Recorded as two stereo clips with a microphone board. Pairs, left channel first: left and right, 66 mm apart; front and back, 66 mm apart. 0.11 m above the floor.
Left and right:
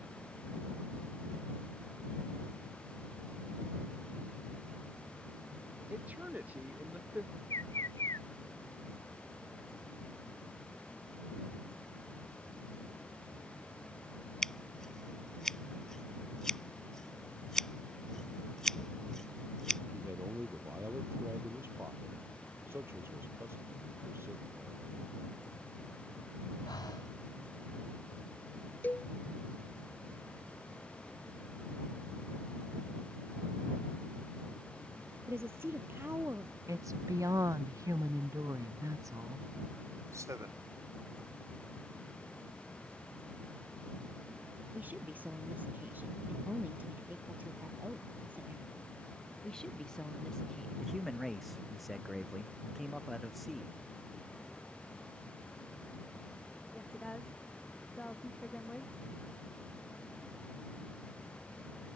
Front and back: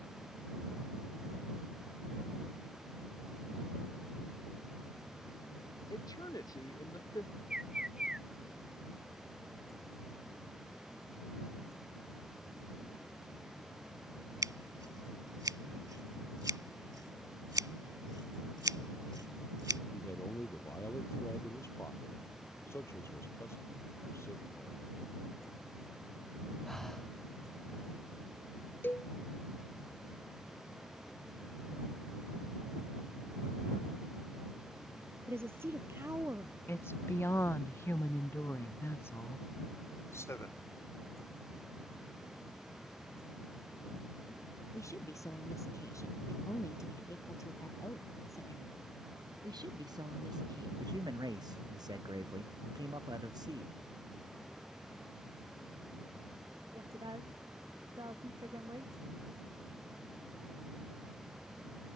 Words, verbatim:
Eternity in the fifth. He had only the violet thread in his pocket, such as was custom for certain. It is a seat of power. It's beyond human enduring, that's all. Seven. We should be so on this occasion, only to be faithful to that oath, said Harry. We should be so on this occasion. The human race, he said gravely, came up out of sea. Yes, it does. So I'll keep for Gimli.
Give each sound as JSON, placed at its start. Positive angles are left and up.
{"t": 5.9, "sound": "a woman speaking", "azimuth_deg": -20}
{"t": 7.5, "sound": "a bird", "azimuth_deg": 105}
{"t": 14.4, "sound": "scissors", "azimuth_deg": 170}
{"t": 19.9, "sound": "a man speaking", "azimuth_deg": -40}
{"t": 26.6, "sound": "breathing", "azimuth_deg": 85}
{"t": 28.8, "sound": "a cowbell", "azimuth_deg": 40}
{"t": 35.3, "sound": "a woman speaking", "azimuth_deg": -135}
{"t": 36.7, "sound": "a woman speaking", "azimuth_deg": -55}
{"t": 40.1, "sound": "a man speaking", "azimuth_deg": -50}
{"t": 44.7, "sound": "a woman speaking", "azimuth_deg": -30}
{"t": 49.4, "sound": "a woman speaking", "azimuth_deg": 170}
{"t": 50.8, "sound": "a man speaking", "azimuth_deg": -175}
{"t": 56.7, "sound": "a woman speaking", "azimuth_deg": 170}